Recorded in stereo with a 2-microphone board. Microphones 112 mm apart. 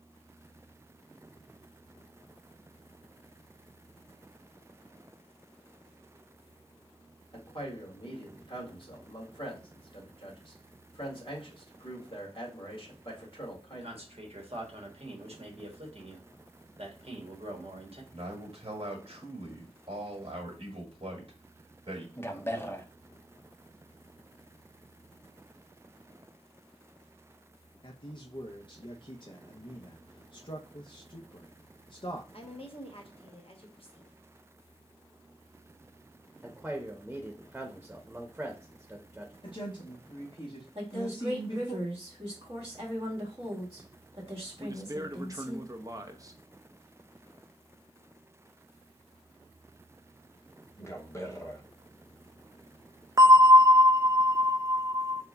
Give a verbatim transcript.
And Poirier immediately found himself among friends instead of judges, friends anxious to prove their admiration by fraternal kindness. Concentrate your thought on a pain which may be afflicting you. That pain will grow more intense. And I will tell out truly all our evil plight. That Gamberra. At these words, Yaquita and Nina, struck with stupor, stopped. I'm amazingly agitated, as you perceive. And Poirier immediately found himself among friends instead of judges. A gentleman who repeated, like those great rivers whose course everyone beholds, but their spring is despaired of returning with their lives. Gamberra.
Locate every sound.
7.3 s a man speaking: 50° left (ahead or behind), 1.6 m
13.7 s a man speaking: 65° right (ahead or behind), 1.3 m
18.1 s a man speaking: 55° right (ahead or behind), 1.9 m
22.1 s a man speaking: 20° left (ahead or behind), 0.7 m
27.8 s a man speaking: 50° left (ahead or behind), 0.5 m
32.3 s a woman speaking: 55° left (ahead or behind), 1.0 m
36.4 s a man speaking: 10° right (ahead or behind), 0.6 m
39.4 s a woman speaking: 40° left (ahead or behind), 1.1 m
40.8 s a woman speaking: 50° right (ahead or behind), 1.7 m
44.6 s a man speaking: 30° right (ahead or behind), 0.6 m
50.8 s a man speaking: 25° left (ahead or behind), 0.9 m
53.2 s a bell: 30° right (ahead or behind), 0.5 m